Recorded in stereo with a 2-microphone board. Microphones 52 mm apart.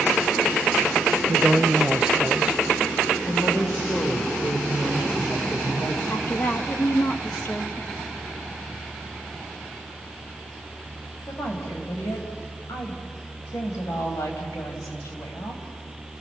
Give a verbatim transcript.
Regarding our spouse, the mother's words gave me a signal. After that, it need not be so. For mine too, Lydia. I can't at all like your dress, Mister Whale.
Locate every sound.
1.3 s a man speaking: 25° right (ahead or behind), 0.8 m
3.3 s a woman speaking: 80° left, 4.5 m
6.1 s a woman speaking: 45° left (ahead or behind), 1.6 m
11.3 s a woman speaking: 85° left, 5 m